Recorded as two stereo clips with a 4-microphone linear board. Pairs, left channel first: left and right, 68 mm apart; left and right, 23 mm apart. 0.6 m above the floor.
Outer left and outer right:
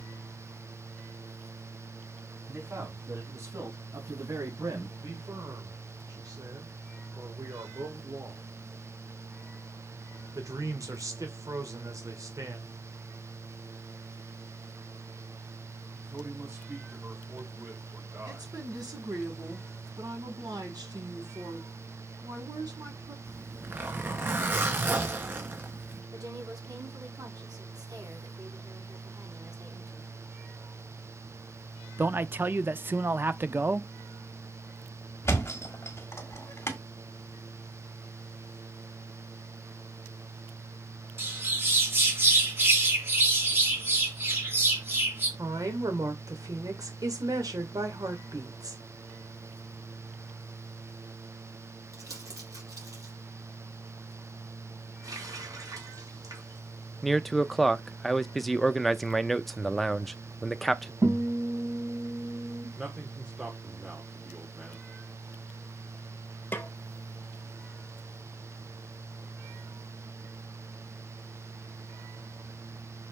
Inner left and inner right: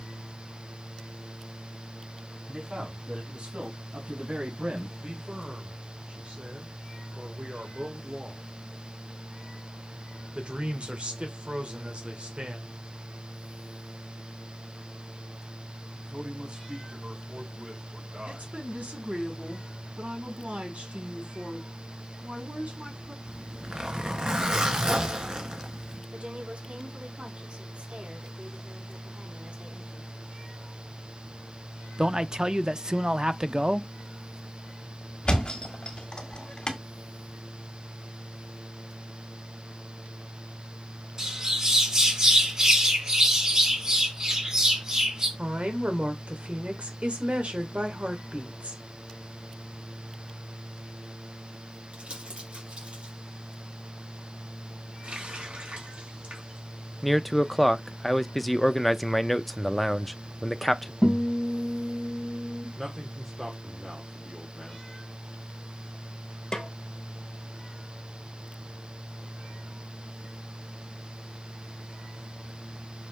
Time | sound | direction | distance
2.5 | a man speaking | 40° right (ahead or behind) | 4 m
5.0 | a man speaking | 65° right (ahead or behind) | 3 m
10.3 | a man speaking | 55° right (ahead or behind) | 2 m
15.9 | a man speaking | 45° right (ahead or behind) | 4.5 m
18.2 | a woman speaking | 80° right | 6 m
23.2 | a zipper | 30° right (ahead or behind) | 2 m
26.1 | a woman speaking | 70° right (ahead or behind) | 5 m
32.0 | a man speaking | 35° right (ahead or behind) | 0.6 m
35.2 | a thud | 40° left (ahead or behind) | 1.6 m
41.2 | a bird | 35° right (ahead or behind) | 2.5 m
45.4 | a woman speaking | 65° right (ahead or behind) | 2 m
51.9 | crumpling | 55° right (ahead or behind) | 4.5 m
55.0 | a running tap | 60° right (ahead or behind) | 3.5 m
57.0 | a man speaking | centre (ahead or behind) | 0.5 m
61.0 | a guitar | 55° right (ahead or behind) | 4 m
62.8 | a man speaking | 20° right (ahead or behind) | 1.6 m
66.5 | a snare drum | 25° left (ahead or behind) | 1.1 m